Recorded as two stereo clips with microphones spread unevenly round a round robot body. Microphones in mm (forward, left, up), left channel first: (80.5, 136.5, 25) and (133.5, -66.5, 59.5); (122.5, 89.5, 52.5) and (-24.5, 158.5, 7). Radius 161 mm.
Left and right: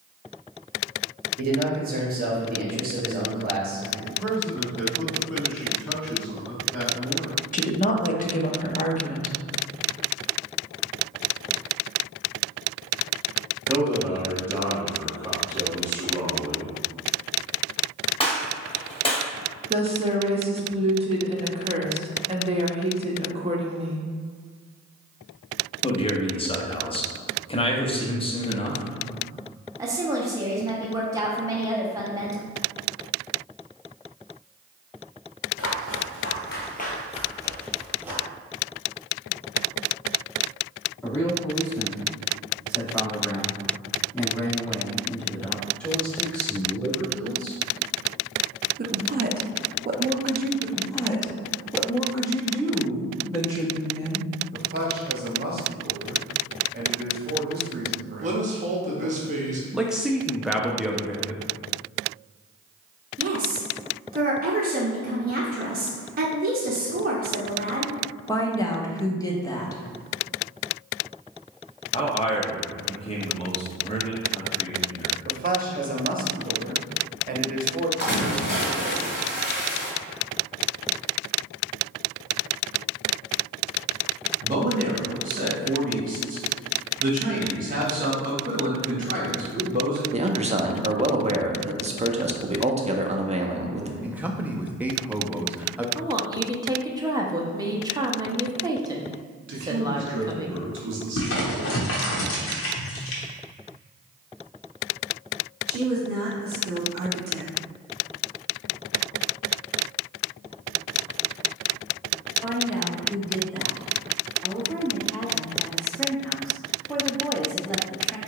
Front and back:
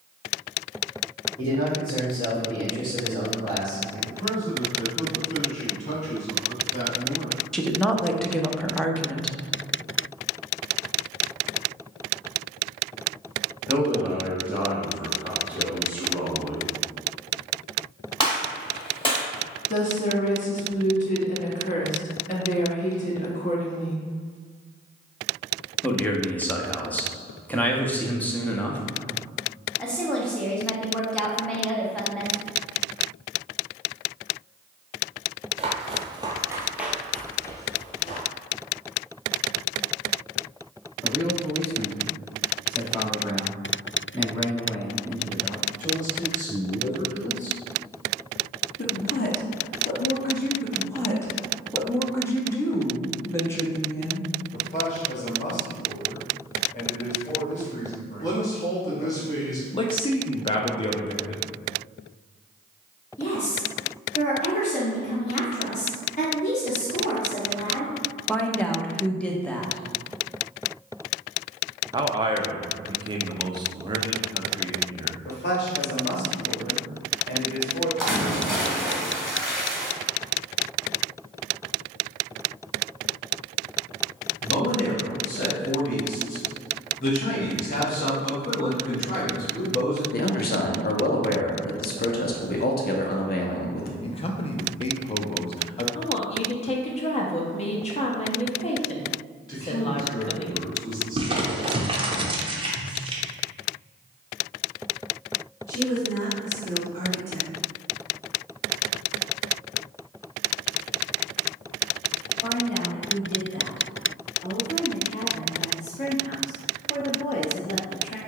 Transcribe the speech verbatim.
He did not concern himself with the interests of his own class. The president had put the finishing touches on it that morning. She did not like to give up her argument. Hilda and I are dying for a cocktail, Mister Romilly. Thus there arises polluted and a curse, and they are hated accordingly. Oh dear me, sighed Alice. Can I ever see him soon enough? A similar series might be worked out from any other fundamental. A real policeman, said Farmer Brown, and ran away into the dark. Joysticks and liberals? But what? What more could you do? What? What more could you do? Ventured the man. The Flash has a muscle forward, and it is for this reason. Let us halt in this phase. Like Satan babbled the other day. Yes, there are ever so many coming after us. At least a score or so, lad. Find out who did that. How Ireland became the most learned country in Europe. The Flash has a muscle forward, and it is for this reason. Momentarily set four beasts. The Chinese have some equivalent contrivance with bows and the undersigned are well aware that this protest will be altogether unavailing. In company with eight hobos, I want you to take a drive with me and try my new patent, said Lyra. She was not a skilled architect. Find out who did that. Over in the cabin at the spring house, where the boys had left the train.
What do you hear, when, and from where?
1.4 s a man speaking: 95° right, 1.1 m
4.1 s a man speaking: 25° left, 1.6 m
7.5 s a woman speaking: 75° left, 0.7 m
13.7 s a man speaking: 165° right, 0.9 m
18.2 s a gunshot: 40° left, 1.5 m
19.7 s a woman speaking: 25° right, 0.9 m
25.8 s a man speaking: 70° left, 0.9 m
29.8 s a woman speaking: 150° right, 0.7 m
35.6 s footsteps: 95° left, 1.2 m; by 38.3 s 10° right, 0.9 m
41.0 s a man speaking: 35° left, 1.8 m
45.8 s a man speaking: 25° left, 1.7 m
48.8 s a woman speaking: 40° right, 0.6 m
50.6 s a woman speaking: 65° left, 1.2 m
54.5 s a man speaking: 65° right, 1.1 m
58.2 s a man speaking: 105° right, 0.8 m
59.7 s a man speaking: 35° left, 0.5 m
63.2 s a woman speaking: 55° right, 0.8 m
68.3 s a woman speaking: 85° left, 0.7 m
71.9 s a man speaking: 135° left, 0.7 m
75.2 s a man speaking: 25° right, 1.0 m
78.0 s a splash: 60° left, 1.7 m
84.4 s a man speaking: 45° right, 1.2 m
90.1 s a man speaking: 15° right, 0.7 m
94.0 s a man speaking: 20° left, 0.6 m
96.0 s a woman speaking: 5° right, 0.7 m
99.5 s a man speaking: 105° right, 1.2 m
101.2 s crumpling: 100° left, 1.0 m
105.7 s a woman speaking: 110° right, 1.5 m
112.4 s a woman speaking: 15° left, 1.8 m
114.4 s a woman speaking: 30° left, 0.7 m